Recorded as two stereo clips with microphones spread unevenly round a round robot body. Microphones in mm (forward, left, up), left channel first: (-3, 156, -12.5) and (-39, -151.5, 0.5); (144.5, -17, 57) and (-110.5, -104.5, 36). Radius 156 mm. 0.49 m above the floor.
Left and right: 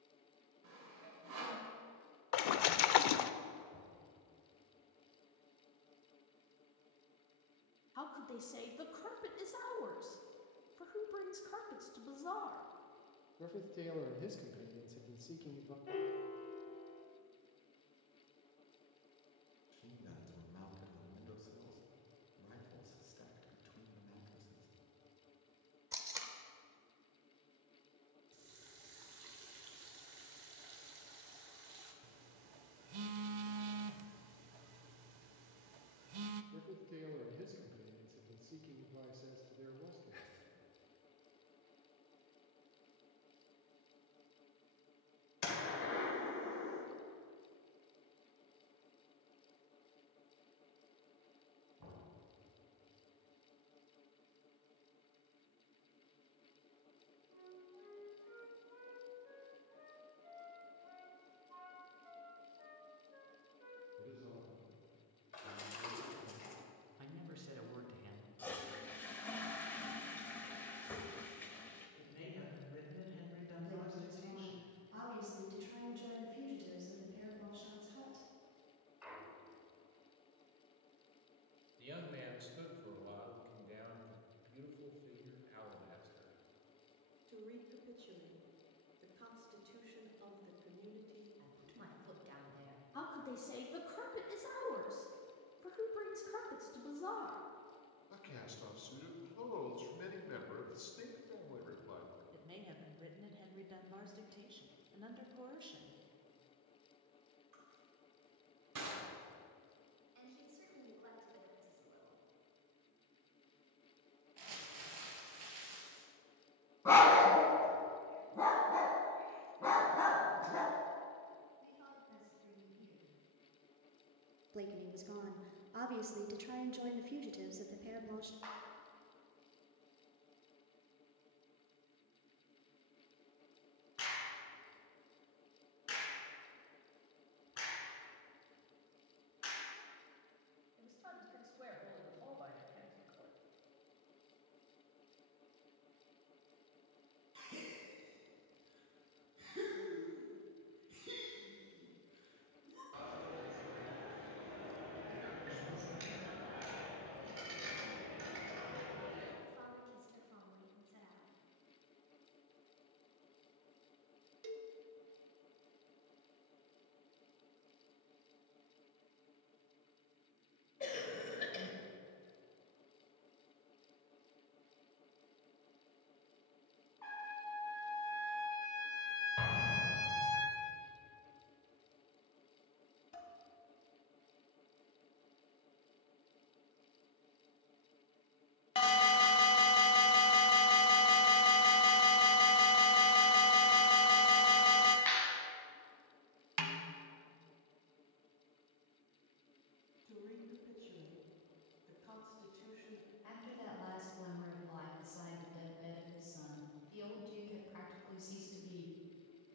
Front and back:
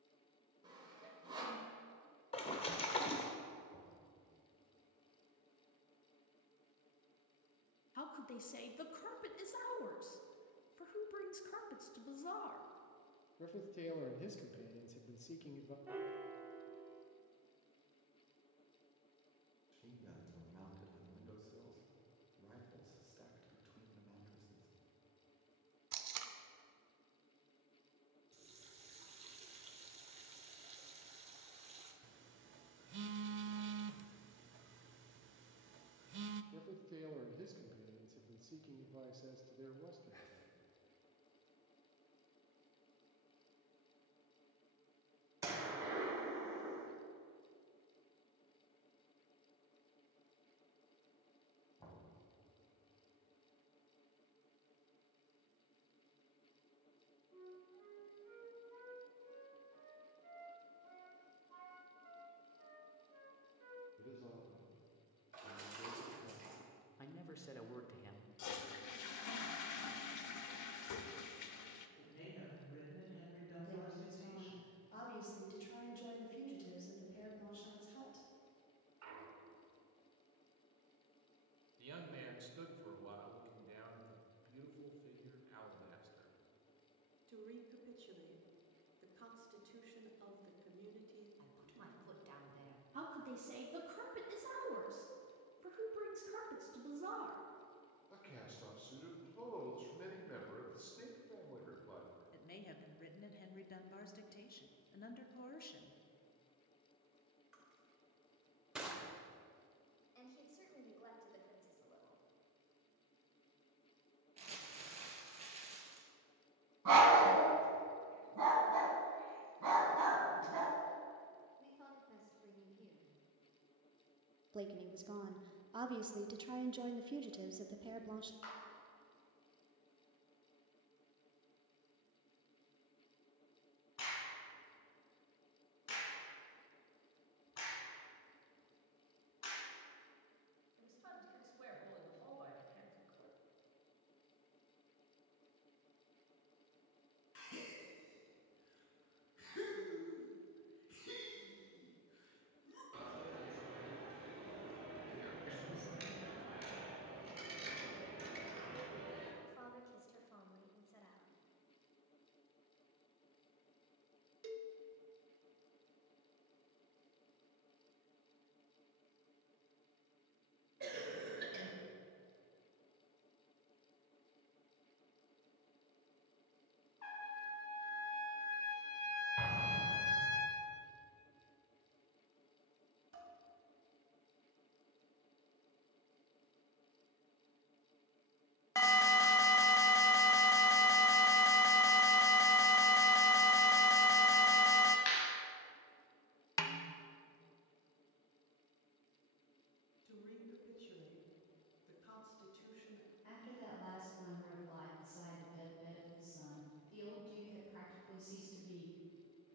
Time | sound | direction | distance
0.6 | sawing | 90° right | 1.9 m
2.3 | a splash | 90° left | 0.5 m
3.7 | knocking | 25° right | 2.5 m
8.0 | a woman speaking | 30° left | 0.7 m
13.4 | a man speaking | 40° left | 0.7 m
15.9 | a piano | 125° left | 0.6 m
19.7 | a man speaking | 115° left | 1.9 m
25.9 | tape being pulled | straight behind | 0.8 m
28.3 | a running tap | 100° right | 1.2 m
32.0 | a phone buzzing | 110° right | 0.5 m
36.5 | a man speaking | 120° right | 0.8 m
40.1 | whispering | 100° left | 1.1 m
45.4 | a gunshot | 125° left | 2 m
51.8 | knocking | 60° right | 3.5 m
57.3 | a flute | 175° right | 2.5 m
64.0 | a man speaking | 45° right | 1.3 m
65.3 | a splash | 145° left | 1.8 m
67.0 | a man speaking | 65° right | 1.1 m
68.4 | a toilet flushing | straight ahead | 0.7 m
72.0 | a woman speaking | 65° left | 1.7 m
73.6 | a woman speaking | 40° right | 4 m
79.0 | a clunk | straight behind | 1.0 m
81.8 | a man speaking | 155° right | 1.5 m
87.3 | a woman speaking | 145° right | 1.4 m
91.4 | a woman speaking | 150° right | 1.9 m
92.9 | a woman speaking | 155° left | 1.0 m
98.1 | a man speaking | 105° left | 1.6 m
102.3 | a woman speaking | 25° right | 0.9 m
107.5 | crushing | 75° right | 1.9 m
110.2 | a woman speaking | 60° right | 3 m
114.4 | crumpling | 95° right | 2.5 m
116.8 | a dog barking | 165° left | 2.0 m
121.6 | a woman speaking | 70° right | 1.6 m
124.5 | a woman speaking | 120° right | 0.7 m
128.4 | a clap | 15° right | 3 m
134.0 | a crack | 35° left | 3.5 m
140.8 | a woman speaking | 175° right | 2 m
147.3 | a gasp | 25° right | 2.5 m
152.9 | a dropped coin | 90° right | 3 m
159.4 | a woman speaking | 60° right | 1.9 m
164.4 | a cowbell | 115° right | 0.9 m
170.8 | a cough | 145° left | 1.6 m
177.0 | a trumpet | straight ahead | 3 m
179.4 | an explosion | 155° left | 2 m
183.1 | dishes clattering | 150° left | 2 m
188.8 | an alarm | 90° left | 0.7 m
195.1 | a clap | straight ahead | 3 m
196.6 | a snare drum | 60° right | 0.9 m
200.1 | a woman speaking | 15° right | 2.5 m
203.2 | a woman speaking | 80° left | 2 m